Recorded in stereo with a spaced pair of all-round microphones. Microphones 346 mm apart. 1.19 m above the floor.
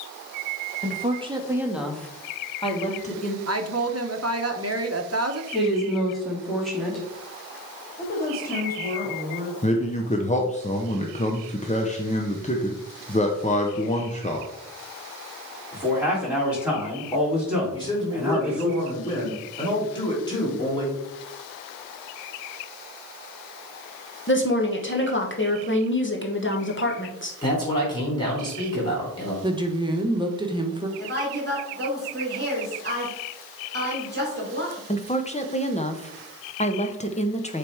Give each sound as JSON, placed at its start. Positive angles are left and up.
{"t": 0.8, "sound": "a woman speaking", "side_deg": -25, "distance_m": 1.3}
{"t": 3.5, "sound": "a woman speaking", "side_deg": -45, "distance_m": 1.0}
{"t": 5.5, "sound": "a woman speaking", "side_deg": 0, "distance_m": 3.0}
{"t": 8.0, "sound": "a woman speaking", "side_deg": 25, "distance_m": 2.5}
{"t": 9.6, "sound": "a man speaking", "side_deg": 20, "distance_m": 0.8}
{"t": 15.7, "sound": "a man speaking", "side_deg": -5, "distance_m": 3.5}
{"t": 17.7, "sound": "a man speaking", "side_deg": 15, "distance_m": 4.0}
{"t": 24.3, "sound": "a woman speaking", "side_deg": 35, "distance_m": 1.3}
{"t": 27.4, "sound": "a man speaking", "side_deg": 10, "distance_m": 4.0}
{"t": 29.4, "sound": "a woman speaking", "side_deg": -15, "distance_m": 0.9}
{"t": 31.0, "sound": "a woman speaking", "side_deg": -30, "distance_m": 3.5}
{"t": 34.9, "sound": "a woman speaking", "side_deg": 20, "distance_m": 0.9}